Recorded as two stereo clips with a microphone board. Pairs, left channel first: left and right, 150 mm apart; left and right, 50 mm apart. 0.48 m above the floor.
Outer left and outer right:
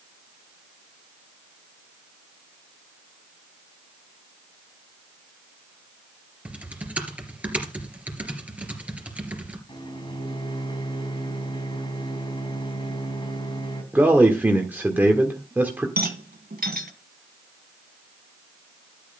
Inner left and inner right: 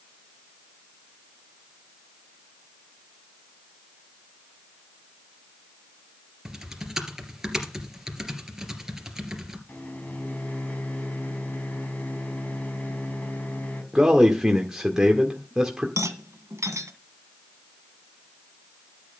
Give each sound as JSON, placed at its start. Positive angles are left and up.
{"t": 6.5, "sound": "typing on a keyboard", "side_deg": -10, "distance_m": 2.5}
{"t": 9.7, "sound": "a microwave", "side_deg": 35, "distance_m": 3.0}
{"t": 13.9, "sound": "a man speaking", "side_deg": -15, "distance_m": 1.5}
{"t": 16.0, "sound": "a rattle", "side_deg": -80, "distance_m": 1.4}